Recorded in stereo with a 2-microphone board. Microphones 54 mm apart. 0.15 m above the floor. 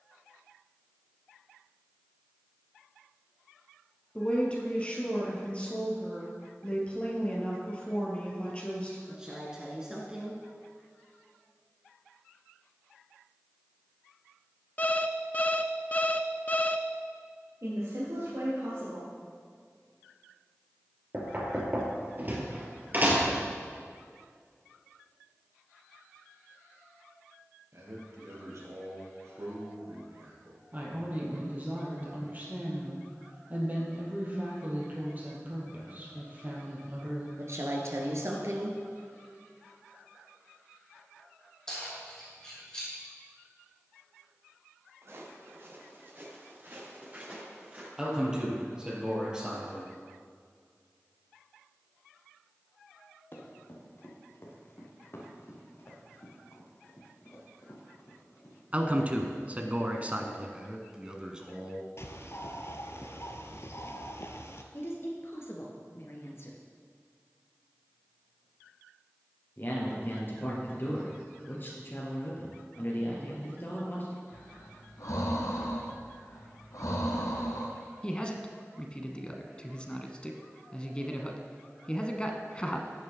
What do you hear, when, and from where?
4.2 s a woman speaking: 25° left (ahead or behind), 3 m
9.1 s a woman speaking: 15° right (ahead or behind), 1.7 m
14.8 s an alarm clock: 30° left (ahead or behind), 0.6 m
17.6 s a woman speaking: 65° right (ahead or behind), 3 m
21.1 s knocking: 35° right (ahead or behind), 2.5 m
27.7 s a man speaking: 65° right (ahead or behind), 4 m
30.7 s a woman speaking: 35° right (ahead or behind), 4 m
37.4 s a woman speaking: 60° right (ahead or behind), 2 m
41.7 s keys jangling: 15° left (ahead or behind), 5 m
45.0 s footsteps: 55° right (ahead or behind), 3 m; by 47.9 s 25° right (ahead or behind), 5.5 m
48.0 s a man speaking: 15° right (ahead or behind), 4 m
53.3 s running footsteps: 45° left (ahead or behind), 3.5 m; by 59.7 s 50° left (ahead or behind), 7 m
58.7 s a man speaking: 25° right (ahead or behind), 1.1 m
60.5 s a man speaking: 15° right (ahead or behind), 1.4 m
62.0 s a bird: 55° left (ahead or behind), 0.9 m
64.7 s a woman speaking: 50° left (ahead or behind), 2.5 m
69.6 s a man speaking: 40° left (ahead or behind), 3 m
74.3 s breathing: 80° left, 2 m
78.0 s a man speaking: 20° left (ahead or behind), 1.0 m